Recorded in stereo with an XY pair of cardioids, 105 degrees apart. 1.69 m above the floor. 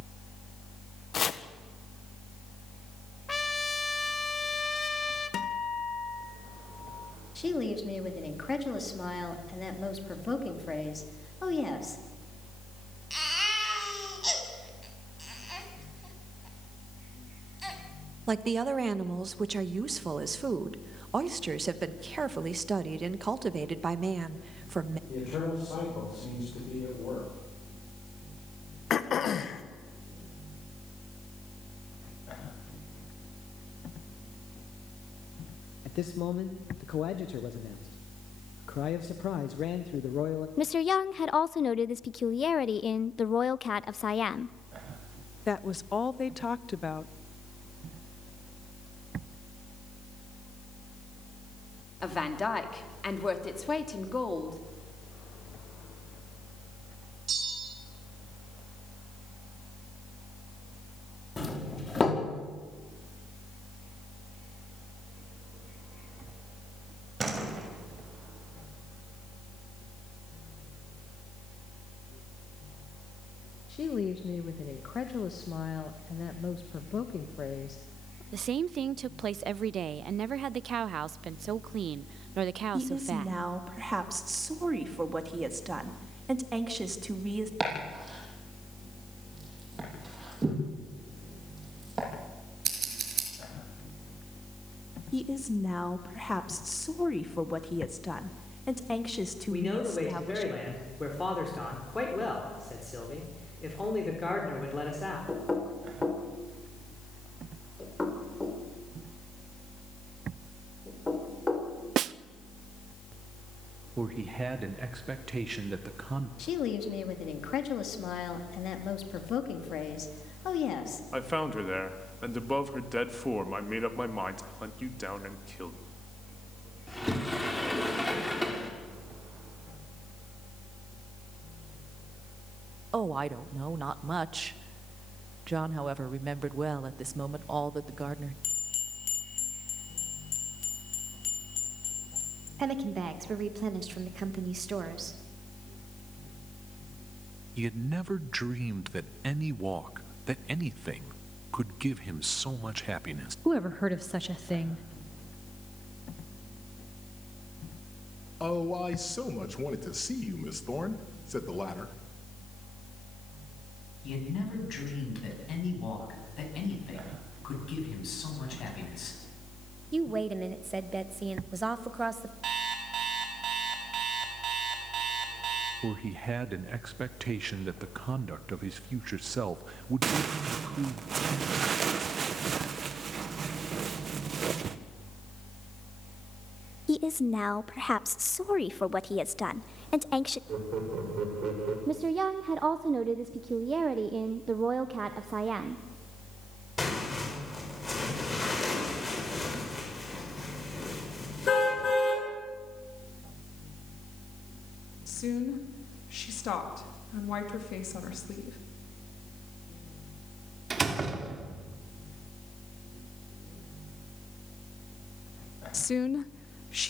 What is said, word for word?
She leaves me with an incredulous smile and that most provoking phrase, "Oh yes." Like the other animals which are useful as food, oysters have been carefully studied and cultivated by man for many years. The eternal cycle seems to be at work. At this moment, the coadjutor was announced. A cry of surprise ran through the royal... Mister Young had also noted this peculiarity in The Royal Cat of Siam. That was all they talked about. A Van Dyke, and worth its weight in gold. She leaves me with an incredulous smile and that most provoking phrase. The same thing took place every day, and never had the cowhouse been so clean, nor the cow so fat. He is now perhaps sorry for what he has done, and anxious to re- He is now perhaps sorry for what he has done, and anxious to We know the way to Fairyland, where Father's gone, quite well, said Sylvie. If only the gardener would let us out. For he had an expectation that the con... She leaves me with an incredulous smile and that most provoking phrase, "Oh yes." I found her there, and above her dead form I made up my mind to hunt you down and kill you. Oh, I don't know, not much. John, however, remembered well at this moment all that the gardener... Pemmican bags were replenished from the company's stores. He had never dreamed that any walk, that anything, could give him so much happiness. Who ever heard of such a thing? Oh, I so much wanted to see you, Miss Thorne, said the latter. He had never dreamed that any walk, that anything, could give him so much happiness. You wait a minute, said Betsy, and was off across the... For he had an expectation that the conduct of his future self would give him improved. He is now perhaps sorry for what he has done, and anxious... Mister Young had also noted this peculiarity in The Royal Cat of Siam. Soon, she stopped and wiped her face on her sleeve. Soon, she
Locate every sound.
1.1 s chopping: 45° left, 1.4 m
3.3 s a trumpet: 20° left, 1.8 m
5.3 s a guitar: 55° left, 1.8 m
7.3 s a woman speaking: 20° left, 4 m
13.1 s a baby crying: straight ahead, 5 m
18.3 s a woman speaking: 35° right, 1.6 m
25.1 s a man speaking: 50° left, 7.5 m
28.9 s throat clearing: 50° left, 1.6 m
35.9 s a man speaking: 65° left, 1.4 m
40.6 s a woman speaking: 45° left, 0.6 m
45.5 s a woman speaking: 30° left, 0.8 m
52.0 s a woman speaking: 25° left, 3 m
57.3 s a bell: 50° right, 5.5 m
61.4 s a doorbell: 25° left, 5.5 m
67.2 s a door slam: 30° right, 6 m
73.7 s a woman speaking: 45° left, 1.8 m
78.3 s a woman speaking: 55° right, 0.6 m
82.7 s a woman speaking: 20° right, 2.5 m
87.6 s chopping: 25° right, 9.5 m
92.7 s scissors: 55° right, 5 m
95.1 s a woman speaking: 15° left, 1.5 m
99.5 s a man speaking: 15° left, 4.5 m
105.3 s knocking: 15° left, 5 m
112.0 s a snare drum: 70° right, 0.6 m
114.0 s a man speaking: 25° right, 1.5 m
116.4 s a woman speaking: 65° left, 3.5 m
121.1 s a man speaking: straight ahead, 2.5 m
126.9 s a sliding door: straight ahead, 4.5 m
132.9 s a woman speaking: 35° right, 1.1 m
138.4 s a bell: 55° left, 3.5 m
142.6 s a woman speaking: 45° right, 2 m
147.6 s a man speaking: 20° right, 0.7 m
153.4 s a woman speaking: 10° right, 0.8 m
158.4 s a man speaking: 15° left, 2.5 m
164.0 s a man speaking: 55° left, 10 m
169.9 s a woman speaking: 25° right, 1.7 m
172.4 s an alarm clock: 60° right, 7 m
175.8 s a man speaking: 40° right, 0.9 m
180.0 s tearing paper: 45° right, 1.4 m
186.9 s a woman speaking: 20° left, 0.7 m
190.5 s laughter: 60° right, 6.5 m
191.9 s a woman speaking: 35° right, 1.1 m
196.8 s tearing paper: 20° left, 7.5 m
201.5 s a car horn: 45° left, 8 m
205.1 s a woman speaking: 70° left, 3.5 m
210.7 s a door slam: 35° right, 3 m
215.7 s a woman speaking: 35° left, 0.5 m